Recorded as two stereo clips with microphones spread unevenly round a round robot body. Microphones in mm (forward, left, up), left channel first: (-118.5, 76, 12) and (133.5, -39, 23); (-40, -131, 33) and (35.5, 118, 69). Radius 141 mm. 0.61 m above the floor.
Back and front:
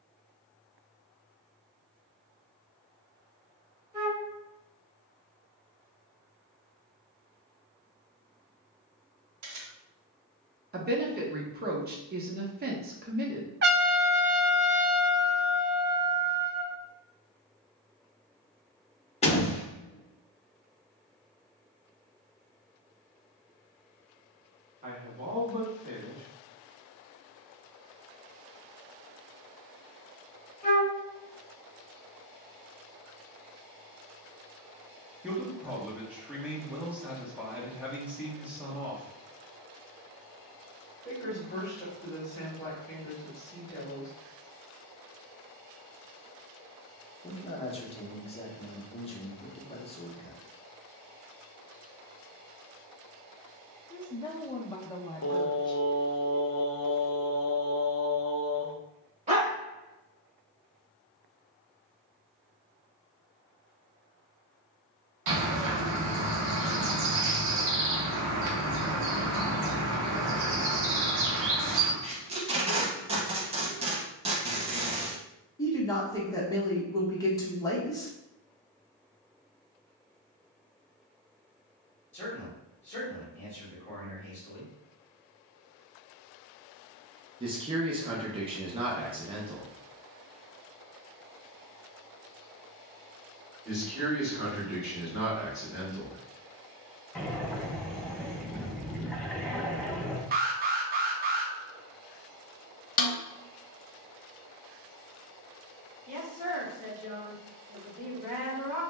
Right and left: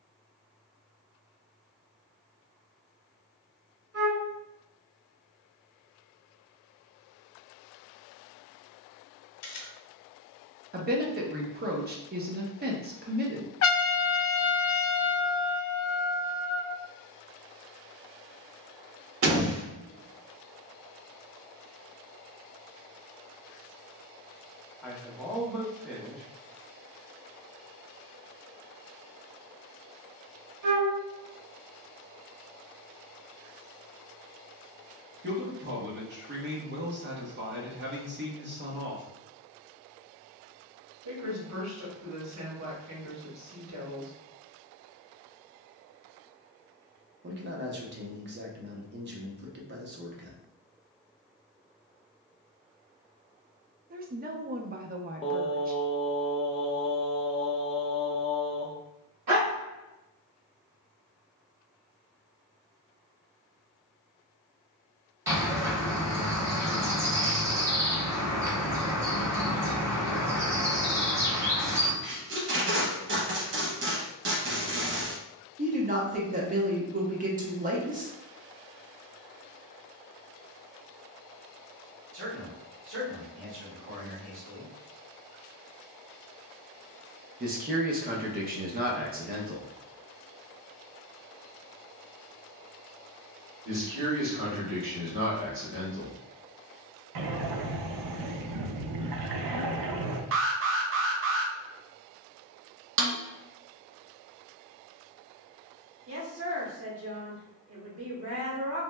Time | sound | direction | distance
3.9 | a flute | 55° left | 1.8 m
9.4 | a camera shutter | 60° right | 0.9 m
10.7 | a woman speaking | 25° left | 0.7 m
13.6 | a trumpet | 80° right | 0.7 m
19.2 | a door slam | 90° left | 1.4 m
24.8 | a man speaking | 40° right | 1.1 m
30.6 | a flute | 70° left | 1.5 m
35.2 | a man speaking | 60° left | 0.9 m
41.0 | a woman speaking | 85° left | 1.8 m
47.2 | a man speaking | 105° left | 0.8 m
53.9 | a woman speaking | 105° left | 0.6 m
55.2 | singing | 170° right | 0.6 m
59.3 | a dog barking | 45° left | 1.4 m
65.3 | a bird | 10° right | 1.0 m
72.0 | tape being pulled | 40° left | 0.6 m
75.6 | a woman speaking | 105° left | 0.9 m
82.1 | a man speaking | 75° left | 1.8 m
87.4 | a man speaking | 35° left | 0.6 m
93.7 | a man speaking | 65° left | 1.8 m
97.2 | breathing | 70° left | 0.5 m
100.3 | an alarm | 35° left | 0.6 m
103.0 | a snare drum | 95° left | 0.6 m
106.1 | a woman speaking | 40° left | 1.4 m